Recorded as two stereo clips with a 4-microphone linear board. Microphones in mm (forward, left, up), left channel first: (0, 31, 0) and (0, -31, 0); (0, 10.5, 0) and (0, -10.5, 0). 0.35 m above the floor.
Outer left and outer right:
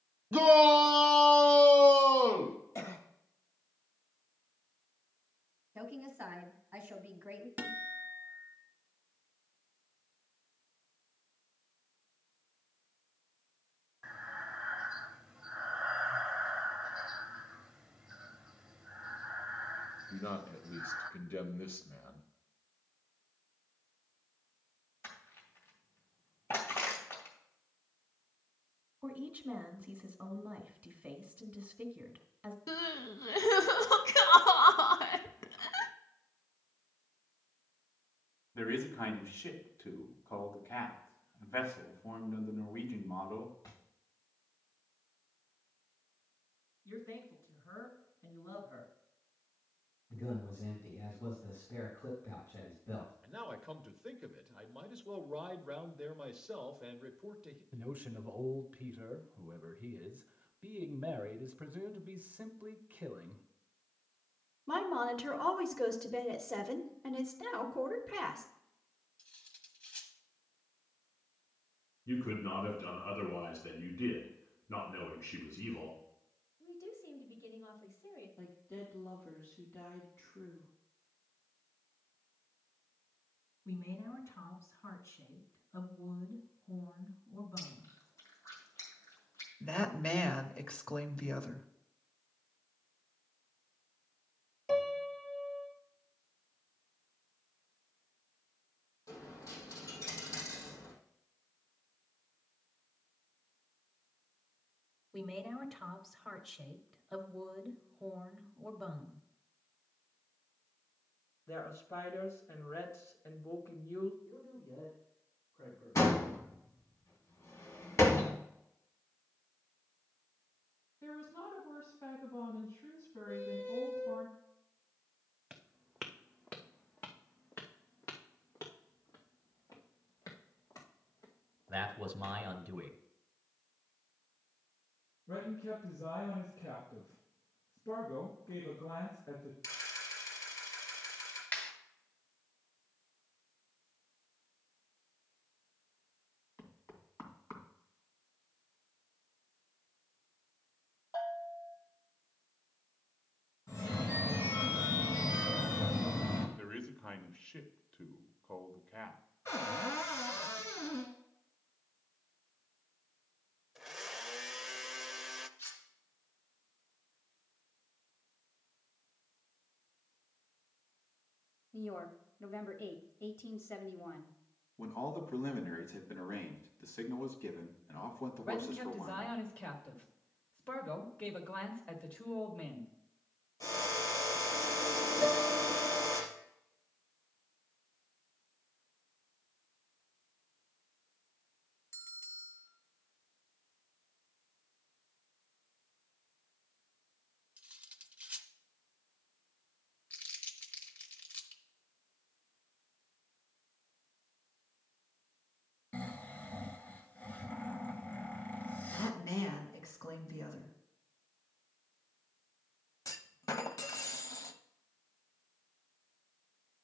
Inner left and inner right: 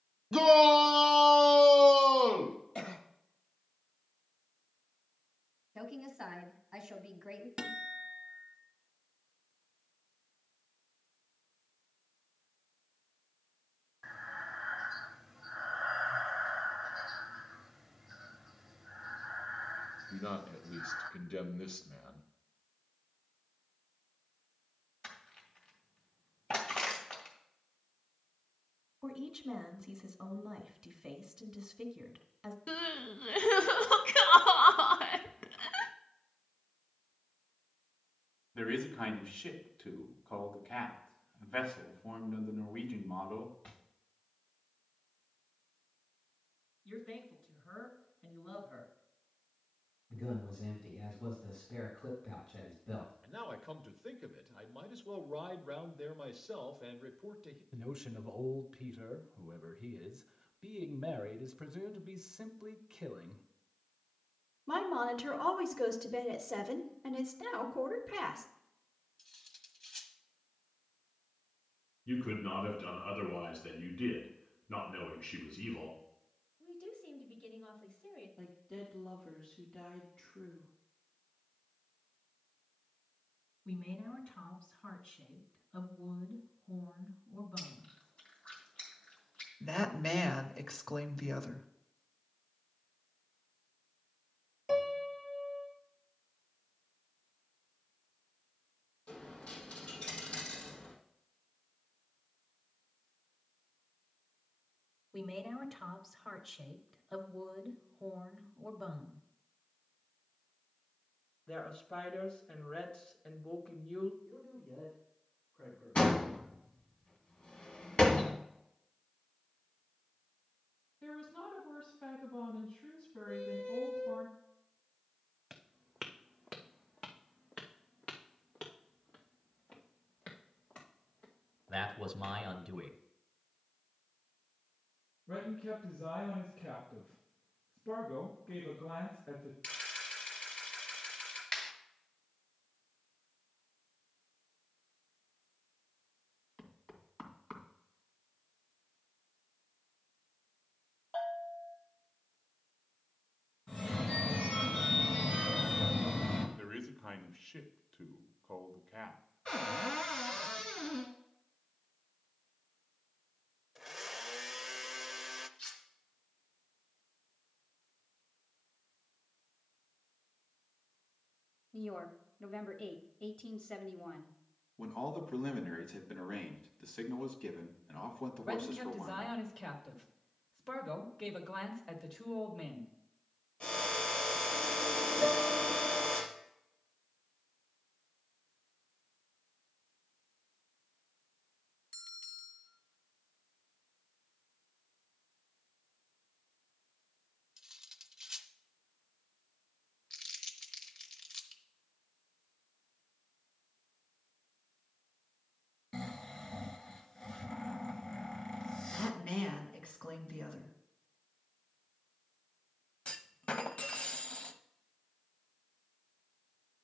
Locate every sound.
0.3 s a shout: 30° right (ahead or behind), 1.1 m; by 2.6 s 50° left (ahead or behind), 1.5 m
2.8 s a cough: 55° left (ahead or behind), 1.9 m
5.8 s a woman speaking: 25° right (ahead or behind), 1.2 m
7.6 s a guitar: 35° right (ahead or behind), 1.0 m
14.0 s breathing: 10° right (ahead or behind), 0.6 m
20.1 s a man speaking: 35° left (ahead or behind), 1.2 m
25.0 s crushing: 45° left (ahead or behind), 2.5 m
29.0 s a woman speaking: 30° right (ahead or behind), 1.3 m
32.7 s crying: 80° left, 0.5 m
38.5 s a man speaking: 50° left (ahead or behind), 2 m
43.6 s a thud: 85° left, 5 m
46.9 s a man speaking: 60° left (ahead or behind), 4 m
50.1 s a man speaking: 50° left (ahead or behind), 3 m
53.2 s a man speaking: 15° right (ahead or behind), 1.0 m
57.7 s a man speaking: 30° right (ahead or behind), 0.9 m
64.7 s a woman speaking: 5° left (ahead or behind), 1.2 m
69.2 s cutlery clinking: 25° left (ahead or behind), 1.2 m
72.1 s a man speaking: 60° left (ahead or behind), 3 m
76.6 s a woman speaking: 60° left (ahead or behind), 2.5 m
78.4 s a woman speaking: 55° left (ahead or behind), 2 m
83.7 s a woman speaking: 60° left (ahead or behind), 4 m
87.6 s chewing: 65° left (ahead or behind), 3 m
89.6 s a woman speaking: 20° left (ahead or behind), 1.0 m
94.7 s a piano: 5° left (ahead or behind), 1.2 m
99.1 s a dropped coin: 65° left (ahead or behind), 2.5 m
105.1 s a woman speaking: centre (ahead or behind), 1.2 m
111.5 s a woman speaking: 50° left (ahead or behind), 2 m
114.2 s a man speaking: 65° left (ahead or behind), 4 m
116.0 s a door slam: 55° left (ahead or behind), 2.0 m
121.0 s a woman speaking: 50° left (ahead or behind), 2.5 m
123.3 s a squeak: 45° left (ahead or behind), 1.4 m
125.5 s footsteps: 10° right (ahead or behind), 1.4 m; by 132.3 s 85° left, 5 m
131.7 s a man speaking: 25° right (ahead or behind), 1.1 m
135.3 s a man speaking: 70° left (ahead or behind), 4.5 m
139.6 s a camera shutter: 75° left (ahead or behind), 4.5 m
141.5 s a clap: 30° left (ahead or behind), 1.7 m
146.6 s knocking: 55° left (ahead or behind), 2 m
151.1 s a bell: 85° left, 1.7 m
153.7 s a phone ringing: 75° left (ahead or behind), 2.5 m
156.6 s a man speaking: 15° left (ahead or behind), 0.9 m
159.4 s a cupboard door: 50° left (ahead or behind), 2.5 m
163.8 s a blender: 10° right (ahead or behind), 0.6 m
165.6 s cutlery clinking: 50° left (ahead or behind), 2 m
171.7 s a woman speaking: 45° left (ahead or behind), 1.3 m
174.8 s a man speaking: 50° left (ahead or behind), 2 m
178.4 s a man speaking: 25° left (ahead or behind), 1.6 m
183.6 s a drill: 70° left (ahead or behind), 3 m
185.2 s a piano: 15° right (ahead or behind), 1.4 m
191.9 s a bell: 50° left (ahead or behind), 2.5 m
197.6 s cutlery clinking: 25° right (ahead or behind), 0.6 m
200.1 s crumpling: 30° left (ahead or behind), 1.1 m
205.9 s snoring: 30° left (ahead or behind), 0.8 m
208.9 s a woman speaking: 70° left (ahead or behind), 3 m
213.1 s a clunk: 70° left (ahead or behind), 0.6 m